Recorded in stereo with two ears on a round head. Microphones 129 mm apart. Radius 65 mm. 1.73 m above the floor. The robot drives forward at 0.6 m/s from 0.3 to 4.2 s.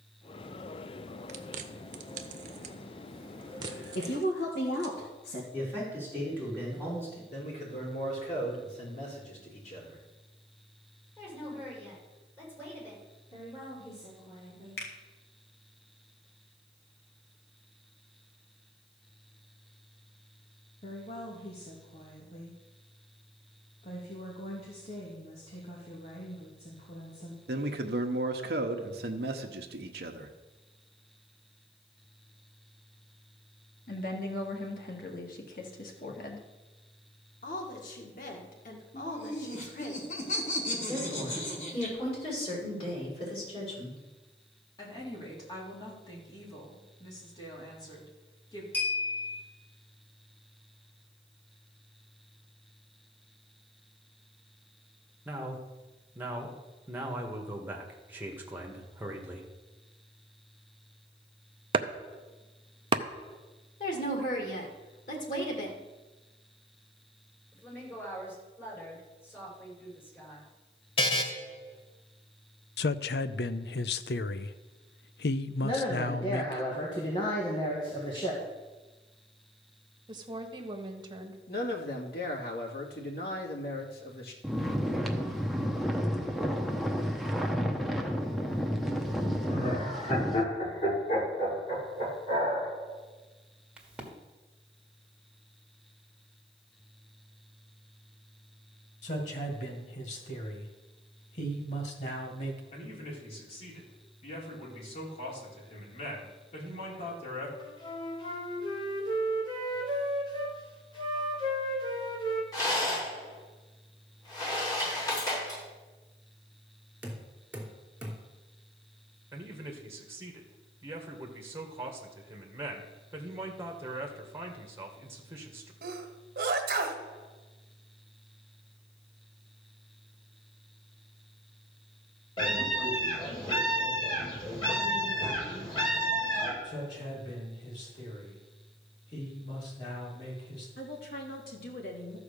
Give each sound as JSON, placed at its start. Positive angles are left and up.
{"t": 1.3, "sound": "chewing", "side_deg": -50, "distance_m": 0.9}
{"t": 4.0, "sound": "a woman speaking", "side_deg": 85, "distance_m": 2.0}
{"t": 5.5, "sound": "a man speaking", "side_deg": 15, "distance_m": 4.5}
{"t": 7.3, "sound": "a man speaking", "side_deg": 55, "distance_m": 4.5}
{"t": 11.2, "sound": "a woman speaking", "side_deg": 15, "distance_m": 6.5}
{"t": 13.3, "sound": "a woman speaking", "side_deg": 45, "distance_m": 5.5}
{"t": 14.8, "sound": "a finger snap", "side_deg": 80, "distance_m": 2.5}
{"t": 20.8, "sound": "a woman speaking", "side_deg": 45, "distance_m": 2.5}
{"t": 27.5, "sound": "a man speaking", "side_deg": -75, "distance_m": 1.1}
{"t": 33.9, "sound": "a woman speaking", "side_deg": 60, "distance_m": 1.9}
{"t": 37.4, "sound": "a woman speaking", "side_deg": 55, "distance_m": 2.0}
{"t": 38.9, "sound": "laughter", "side_deg": 55, "distance_m": 5.0}
{"t": 40.9, "sound": "a woman speaking", "side_deg": 40, "distance_m": 6.5}
{"t": 44.8, "sound": "a woman speaking", "side_deg": 30, "distance_m": 4.0}
{"t": 48.7, "sound": "a clink", "side_deg": 15, "distance_m": 5.5}
{"t": 55.2, "sound": "a man speaking", "side_deg": -15, "distance_m": 1.9}
{"t": 61.7, "sound": "chopping", "side_deg": -35, "distance_m": 0.6}
{"t": 63.8, "sound": "a woman speaking", "side_deg": 55, "distance_m": 2.0}
{"t": 67.5, "sound": "a woman speaking", "side_deg": 15, "distance_m": 6.0}
{"t": 71.0, "sound": "a buzzer", "side_deg": 40, "distance_m": 2.0}
{"t": 72.8, "sound": "a man speaking", "side_deg": 75, "distance_m": 0.6}
{"t": 75.6, "sound": "a man speaking", "side_deg": 30, "distance_m": 2.0}
{"t": 80.1, "sound": "a woman speaking", "side_deg": -30, "distance_m": 1.6}
{"t": 81.5, "sound": "a man speaking", "side_deg": 70, "distance_m": 2.5}
{"t": 84.4, "sound": "snoring", "side_deg": 0, "distance_m": 0.8}
{"t": 89.5, "sound": "laughter", "side_deg": 45, "distance_m": 6.0}
{"t": 93.8, "sound": "a crack", "side_deg": -10, "distance_m": 1.7}
{"t": 99.0, "sound": "a man speaking", "side_deg": 50, "distance_m": 2.0}
{"t": 102.7, "sound": "a man speaking", "side_deg": 45, "distance_m": 4.5}
{"t": 107.6, "sound": "a flute", "side_deg": 35, "distance_m": 3.0}
{"t": 112.5, "sound": "a rattle", "side_deg": 30, "distance_m": 6.5}
{"t": 117.0, "sound": "knocking", "side_deg": -10, "distance_m": 3.0}
{"t": 119.3, "sound": "a man speaking", "side_deg": -20, "distance_m": 1.7}
{"t": 125.8, "sound": "a sneeze", "side_deg": -65, "distance_m": 1.5}
{"t": 132.4, "sound": "a scream", "side_deg": 35, "distance_m": 6.0}
{"t": 136.6, "sound": "a man speaking", "side_deg": 30, "distance_m": 6.5}
{"t": 140.8, "sound": "a woman speaking", "side_deg": 75, "distance_m": 3.0}